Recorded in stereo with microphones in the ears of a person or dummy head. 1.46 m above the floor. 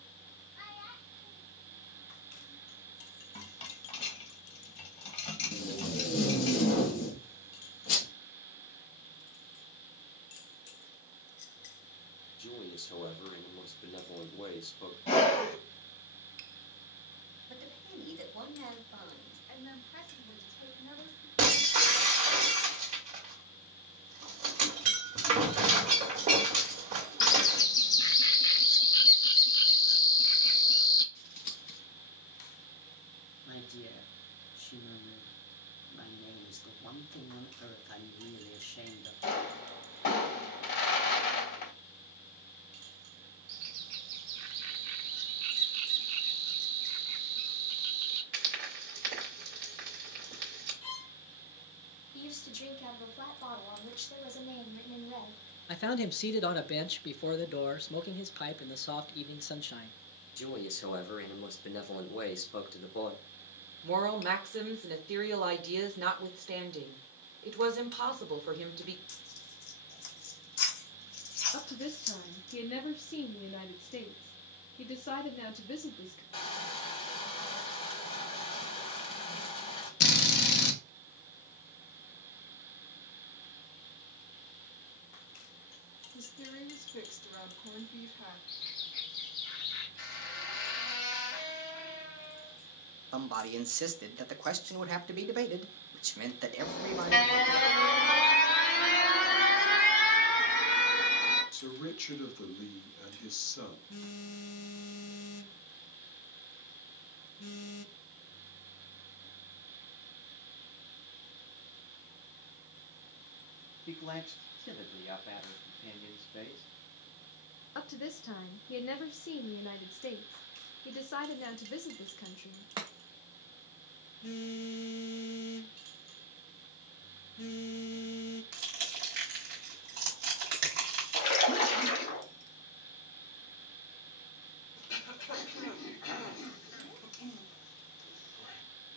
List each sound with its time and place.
0.6 s a child speaking: 60° left (ahead or behind), 1.3 m; by 2.6 s 65° left (ahead or behind), 1.7 m
3.4 s a rattle: 35° left (ahead or behind), 1.4 m
5.5 s tape being pulled: 75° left (ahead or behind), 1.4 m
12.4 s a man speaking: 25° left (ahead or behind), 0.8 m
15.1 s a scream: 35° left (ahead or behind), 1.5 m
17.5 s a woman speaking: 80° right, 1.7 m
19.5 s a woman speaking: 75° left (ahead or behind), 3 m
21.4 s breaking glass: 40° right (ahead or behind), 2.0 m
27.2 s a bird: 25° left (ahead or behind), 0.5 m
31.1 s scissors: 55° left (ahead or behind), 2.5 m
33.4 s a woman speaking: 85° left, 3 m
39.2 s a pop: 65° left (ahead or behind), 3 m
43.5 s a bird: 75° right (ahead or behind), 0.5 m
48.3 s frying: 60° right (ahead or behind), 1.7 m
50.8 s a violin: 15° left (ahead or behind), 1.1 m
52.1 s a woman speaking: 55° left (ahead or behind), 2.5 m
55.7 s a man speaking: 50° left (ahead or behind), 0.5 m
60.4 s a man speaking: 55° left (ahead or behind), 1.0 m
63.8 s a woman speaking: 65° right (ahead or behind), 1.0 m
69.1 s tearing paper: 60° left (ahead or behind), 1.6 m
71.5 s a woman speaking: 35° left (ahead or behind), 0.7 m
76.3 s crushing: 25° left (ahead or behind), 1.1 m
80.0 s a drill: 60° left (ahead or behind), 0.9 m
86.1 s a woman speaking: 80° left, 1.6 m
88.5 s a bird: 90° left, 2 m
90.0 s a squeak: 70° left (ahead or behind), 2.5 m
93.1 s a man speaking: 80° right, 0.8 m
96.6 s an alarm: 70° left (ahead or behind), 2.5 m
101.5 s a man speaking: 85° left, 1.3 m
103.9 s a phone buzzing: 75° left (ahead or behind), 0.5 m
113.9 s a man speaking: 40° left (ahead or behind), 0.8 m
117.8 s a woman speaking: 65° left (ahead or behind), 0.5 m
122.8 s chopping: 30° right (ahead or behind), 0.7 m
124.2 s a phone buzzing: 50° left (ahead or behind), 0.5 m
128.5 s crushing: 55° right (ahead or behind), 1.6 m
131.1 s a splash: 50° left (ahead or behind), 2 m
134.8 s throat clearing: 80° left, 3 m